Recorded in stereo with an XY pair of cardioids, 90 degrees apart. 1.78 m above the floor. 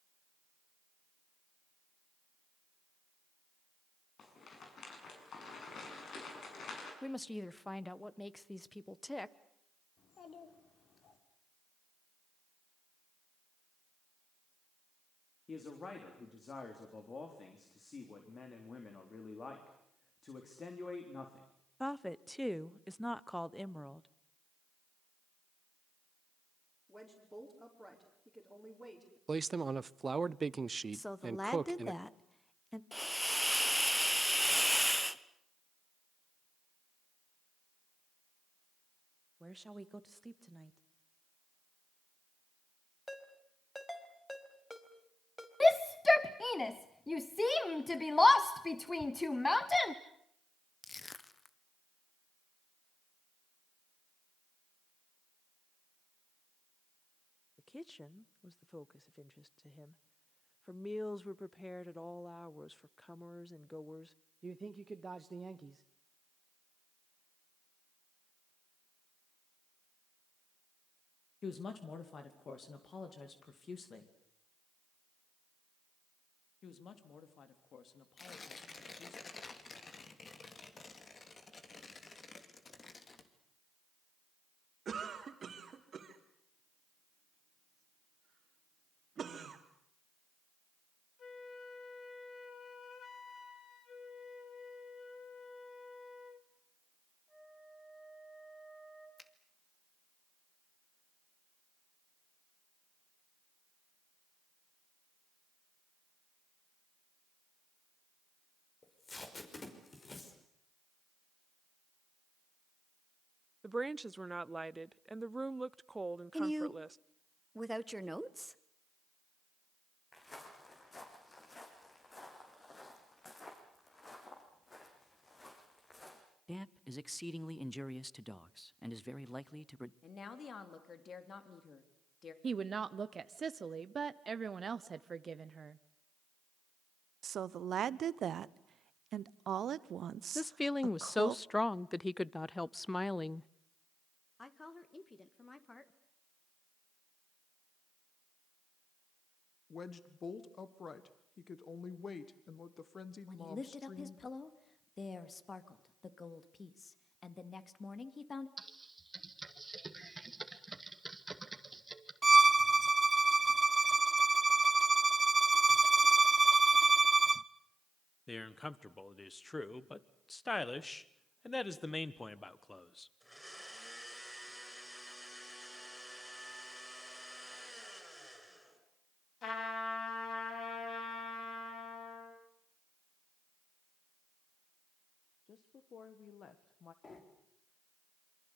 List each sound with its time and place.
4.2 s a rattle: 65° left, 7 m
7.0 s a woman speaking: 15° left, 1.2 m
10.0 s a child speaking: 65° left, 4.5 m
15.5 s a man speaking: 45° left, 4 m
21.8 s a woman speaking: 5° left, 1.0 m
26.9 s a woman speaking: 5° left, 5.5 m
29.3 s a man speaking: 30° right, 0.8 m
30.9 s a woman speaking: 10° left, 1.5 m
32.9 s a hiss: 5° left, 1.2 m
39.4 s a woman speaking: 10° right, 2 m
43.1 s a ringtone: 10° left, 4.5 m
45.6 s a shout: 20° left, 1.1 m
50.8 s crushing: 30° left, 1.3 m
57.6 s a woman speaking: 15° left, 0.8 m
64.4 s a man speaking: 25° right, 1.1 m
71.4 s a woman speaking: 50° left, 2.5 m
76.6 s a woman speaking: 65° left, 2.5 m
78.2 s tearing paper: 40° left, 3 m
84.8 s a cough: 50° right, 3 m
91.2 s a flute: 65° left, 3 m
97.3 s a flute: 5° right, 6 m
99.2 s a finger snap: 30° left, 2.5 m
108.8 s tape being pulled: 40° left, 5.5 m
113.6 s a woman speaking: 15° right, 0.6 m
116.3 s a woman speaking: 5° right, 1.4 m
120.1 s footsteps: 35° left, 5.5 m
126.5 s a man speaking: 5° left, 0.9 m
130.0 s a woman speaking: 50° left, 3 m
132.4 s a woman speaking: 40° right, 0.9 m
137.2 s a woman speaking: 65° right, 1.0 m
140.3 s a woman speaking: 20° left, 0.6 m
144.4 s a woman speaking: 30° left, 1.9 m
149.7 s a woman speaking: 50° left, 1.6 m
153.3 s a woman speaking: 40° left, 2 m
158.6 s typing on a keyboard: 15° right, 2.5 m
162.2 s a violin: 20° right, 0.7 m
168.3 s a man speaking: 25° left, 1.6 m
173.2 s a blender: 5° left, 7.5 m
179.4 s a trumpet: 60° left, 6 m
185.5 s a woman speaking: 55° left, 1.7 m
187.0 s breathing: 45° left, 4 m